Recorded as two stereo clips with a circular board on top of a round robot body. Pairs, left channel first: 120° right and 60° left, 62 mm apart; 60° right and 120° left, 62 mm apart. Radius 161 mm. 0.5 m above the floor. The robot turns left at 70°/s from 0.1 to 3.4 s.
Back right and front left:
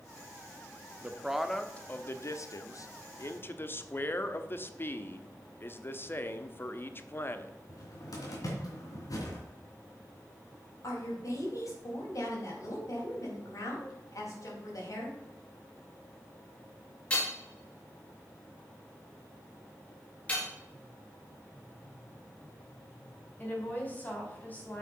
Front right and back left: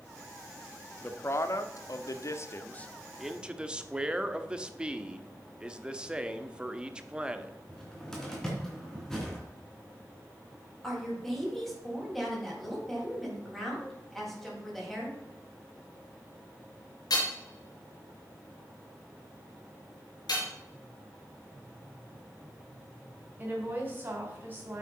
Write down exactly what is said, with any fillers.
The product of the distance into the square of the speed is the same for each planet. Are your babies born down in that little bedroom in the ground? Asked Jumper the Hare. In a voice soft as slime.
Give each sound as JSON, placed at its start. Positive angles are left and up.
{"t": 1.0, "sound": "a man speaking", "azimuth_deg": 0, "distance_m": 1.2}
{"t": 7.7, "sound": "a cupboard door", "azimuth_deg": -145, "distance_m": 3.5}
{"t": 10.8, "sound": "a woman speaking", "azimuth_deg": -145, "distance_m": 5.0}
{"t": 17.1, "sound": "hammering", "azimuth_deg": -50, "distance_m": 4.5}
{"t": 23.4, "sound": "a woman speaking", "azimuth_deg": 180, "distance_m": 4.0}